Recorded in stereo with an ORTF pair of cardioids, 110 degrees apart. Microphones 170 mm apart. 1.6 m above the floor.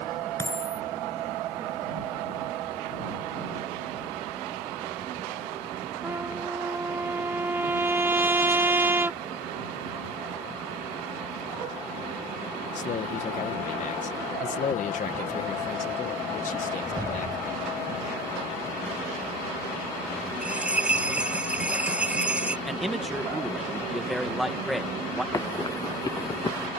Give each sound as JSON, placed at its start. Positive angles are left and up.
{"t": 0.4, "sound": "a dropped coin", "azimuth_deg": 15}
{"t": 6.0, "sound": "a trumpet", "azimuth_deg": -15}
{"t": 12.8, "sound": "a man speaking", "azimuth_deg": 50}
{"t": 16.8, "sound": "a whoosh", "azimuth_deg": -20}
{"t": 20.4, "sound": "a bell", "azimuth_deg": -5}
{"t": 22.7, "sound": "a man speaking", "azimuth_deg": 0}
{"t": 25.3, "sound": "running footsteps", "azimuth_deg": 20}